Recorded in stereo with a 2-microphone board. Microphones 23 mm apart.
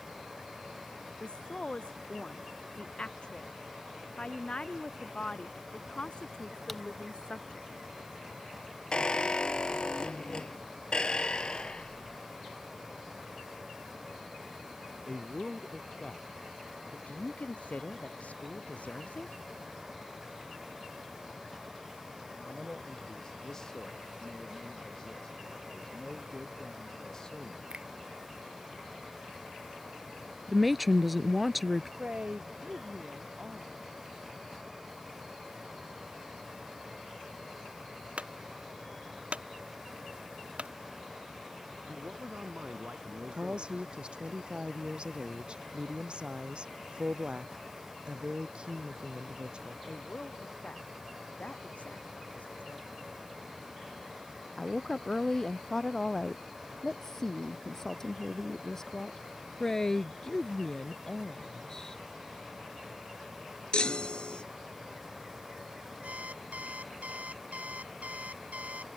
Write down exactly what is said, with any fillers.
The soul is formed, the actual. By uniting with the body, it constitutes the living subject. A world of thought. Can you consider that the school deserves it? Animal entities of this sort may remain exist. There is no good ground for assuming. The matron doesn't want to repeat. Praise Israel on. What was our mind like? Charles Heath is twenty-five years of age, medium size, full black, a very keen-looking individual. A world of fact. That is fact. I woke up early and thought it all out. Let's see, consulting Harvey at this spot. Pray, give me an alms.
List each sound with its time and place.
1.2 s a woman speaking: 45° left (ahead or behind)
6.7 s typing on a keyboard: 5° left (ahead or behind)
8.9 s a squeak: 40° left (ahead or behind)
15.1 s a man speaking: 30° left (ahead or behind)
17.1 s a woman speaking: 85° left
22.3 s a man speaking: 25° left (ahead or behind)
27.7 s a finger snap: 45° right (ahead or behind)
30.5 s a woman speaking: 5° right (ahead or behind)
32.0 s a man speaking: 45° right (ahead or behind)
38.2 s a clunk: 60° right (ahead or behind)
41.9 s a man speaking: 60° right (ahead or behind)
43.3 s a woman speaking: 45° right (ahead or behind)
49.9 s a man speaking: 75° left (ahead or behind)
54.6 s a woman speaking: 20° left (ahead or behind)
59.6 s a man speaking: 20° left (ahead or behind)
63.7 s a chime: 40° left (ahead or behind)
66.0 s an alarm clock: 85° right